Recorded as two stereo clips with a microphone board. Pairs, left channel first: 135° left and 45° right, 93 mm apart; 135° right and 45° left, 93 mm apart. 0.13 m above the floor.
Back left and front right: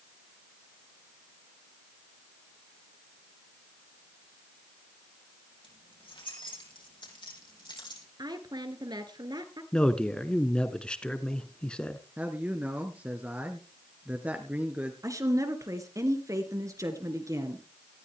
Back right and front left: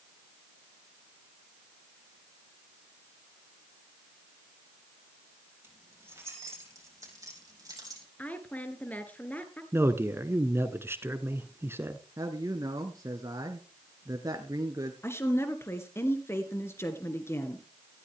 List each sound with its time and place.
5.6 s keys jangling: 110° left, 5 m; by 8.1 s 95° left, 4 m
8.2 s a woman speaking: 65° right, 1.8 m
9.7 s a man speaking: 70° left, 1.2 m
12.2 s a man speaking: 20° left, 1.3 m
15.0 s a woman speaking: 85° right, 1.9 m